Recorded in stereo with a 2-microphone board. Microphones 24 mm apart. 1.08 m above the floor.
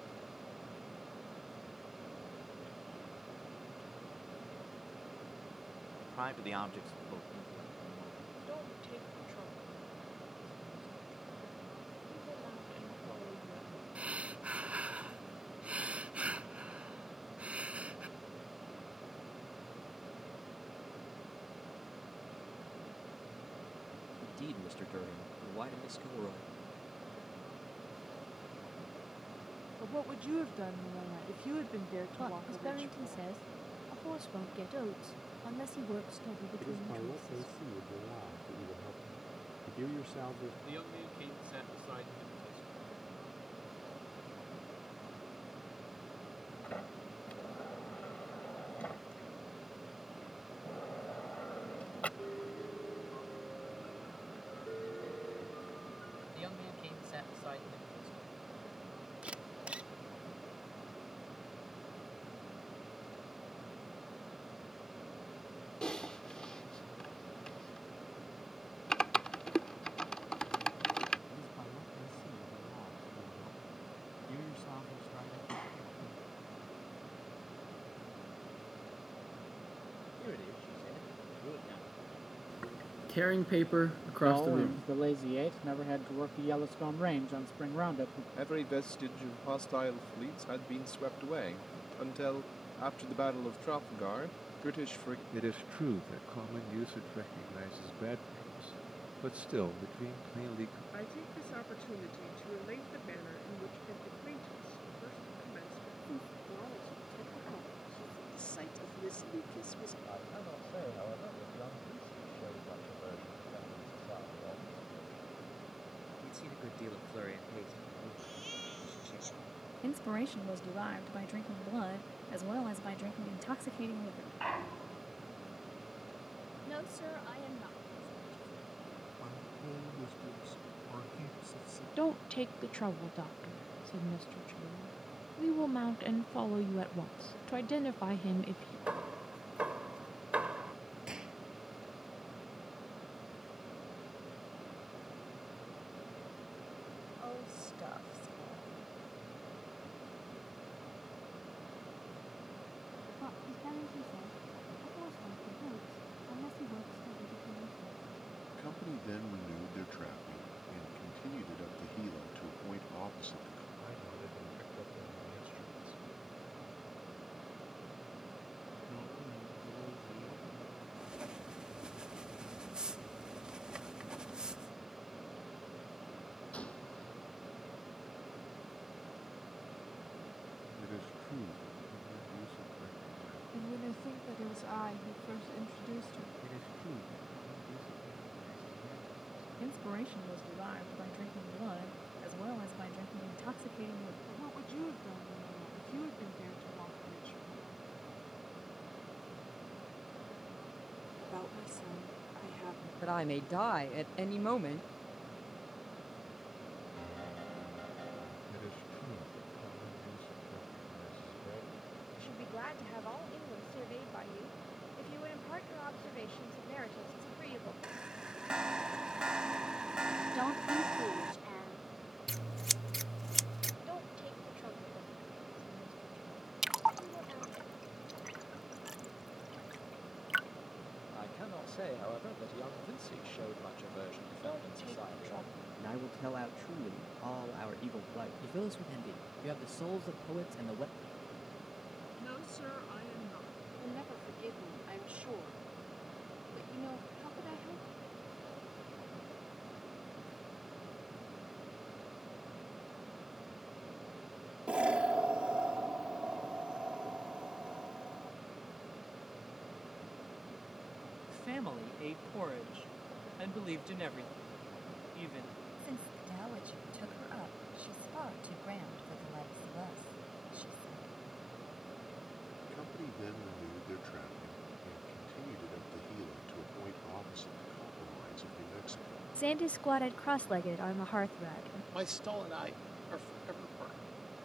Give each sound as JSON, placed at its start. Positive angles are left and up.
{"t": 6.0, "sound": "a man speaking", "side_deg": -50}
{"t": 8.5, "sound": "a woman speaking", "side_deg": -35}
{"t": 13.9, "sound": "breathing", "side_deg": -75}
{"t": 24.2, "sound": "a man speaking", "side_deg": 10}
{"t": 29.8, "sound": "a woman speaking", "side_deg": -65}
{"t": 32.2, "sound": "a woman speaking", "side_deg": -25}
{"t": 36.6, "sound": "a man speaking", "side_deg": -35}
{"t": 40.6, "sound": "a man speaking", "side_deg": -75}
{"t": 46.6, "sound": "a sliding door", "side_deg": 85}
{"t": 52.2, "sound": "a piano", "side_deg": 50}
{"t": 56.3, "sound": "a man speaking", "side_deg": -45}
{"t": 59.2, "sound": "a camera shutter", "side_deg": -70}
{"t": 65.8, "sound": "typing on a keyboard", "side_deg": 35}
{"t": 71.3, "sound": "a man speaking", "side_deg": 35}
{"t": 75.5, "sound": "a gunshot", "side_deg": 50}
{"t": 80.2, "sound": "a man speaking", "side_deg": 60}
{"t": 82.5, "sound": "tearing paper", "side_deg": 20}
{"t": 84.2, "sound": "a man speaking", "side_deg": 15}
{"t": 88.3, "sound": "a man speaking", "side_deg": 45}
{"t": 95.3, "sound": "a man speaking", "side_deg": -65}
{"t": 100.9, "sound": "a woman speaking", "side_deg": 55}
{"t": 106.0, "sound": "a woman speaking", "side_deg": 70}
{"t": 108.3, "sound": "a woman speaking", "side_deg": 60}
{"t": 110.0, "sound": "a man speaking", "side_deg": 70}
{"t": 116.2, "sound": "a man speaking", "side_deg": -25}
{"t": 118.2, "sound": "a baby crying", "side_deg": 15}
{"t": 119.8, "sound": "a woman speaking", "side_deg": 0}
{"t": 124.4, "sound": "a clunk", "side_deg": 20}
{"t": 126.7, "sound": "a woman speaking", "side_deg": -15}
{"t": 129.2, "sound": "a man speaking", "side_deg": 10}
{"t": 132.0, "sound": "a woman speaking", "side_deg": 50}
{"t": 138.9, "sound": "hammering", "side_deg": -70}
{"t": 141.1, "sound": "a gunshot", "side_deg": -30}
{"t": 147.2, "sound": "a woman speaking", "side_deg": -35}
{"t": 153.2, "sound": "a woman speaking", "side_deg": 5}
{"t": 158.5, "sound": "a man speaking", "side_deg": 80}
{"t": 163.8, "sound": "a man speaking", "side_deg": -80}
{"t": 168.9, "sound": "a man speaking", "side_deg": 0}
{"t": 171.0, "sound": "writing", "side_deg": -35}
{"t": 176.5, "sound": "a gunshot", "side_deg": 70}
{"t": 180.8, "sound": "a man speaking", "side_deg": 0}
{"t": 183.5, "sound": "a woman speaking", "side_deg": 20}
{"t": 186.4, "sound": "a man speaking", "side_deg": -60}
{"t": 189.6, "sound": "a woman speaking", "side_deg": -75}
{"t": 194.3, "sound": "a woman speaking", "side_deg": 60}
{"t": 201.2, "sound": "a woman speaking", "side_deg": -40}
{"t": 203.0, "sound": "a woman speaking", "side_deg": 30}
{"t": 207.0, "sound": "a piano", "side_deg": -10}
{"t": 208.5, "sound": "a man speaking", "side_deg": 85}
{"t": 212.2, "sound": "a woman speaking", "side_deg": 50}
{"t": 217.8, "sound": "a chime", "side_deg": -45}
{"t": 220.3, "sound": "a woman speaking", "side_deg": -25}
{"t": 222.3, "sound": "scissors", "side_deg": 5}
{"t": 223.9, "sound": "a woman speaking", "side_deg": -50}
{"t": 226.6, "sound": "a splash", "side_deg": -10}
{"t": 231.1, "sound": "a man speaking", "side_deg": 30}
{"t": 234.4, "sound": "a woman speaking", "side_deg": -15}
{"t": 235.8, "sound": "a man speaking", "side_deg": -10}
{"t": 238.4, "sound": "a man speaking", "side_deg": 10}
{"t": 242.2, "sound": "a woman speaking", "side_deg": 30}
{"t": 243.7, "sound": "a woman speaking", "side_deg": -75}
{"t": 254.7, "sound": "an explosion", "side_deg": -65}
{"t": 261.3, "sound": "a man speaking", "side_deg": -30}
{"t": 265.8, "sound": "a woman speaking", "side_deg": -70}
{"t": 272.6, "sound": "a man speaking", "side_deg": 40}
{"t": 279.4, "sound": "a woman speaking", "side_deg": 80}
{"t": 281.9, "sound": "a man speaking", "side_deg": -20}